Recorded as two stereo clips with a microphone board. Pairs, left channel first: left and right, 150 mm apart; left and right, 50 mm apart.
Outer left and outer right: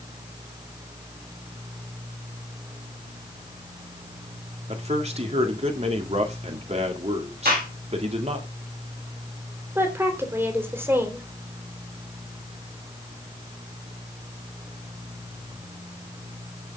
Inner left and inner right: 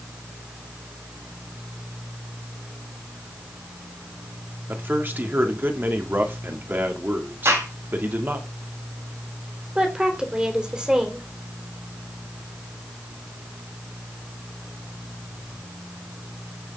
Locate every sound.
4.7 s a man speaking: 45° right (ahead or behind), 2.5 m
7.5 s a gunshot: 75° right (ahead or behind), 8 m
9.8 s a woman speaking: 15° right (ahead or behind), 3.5 m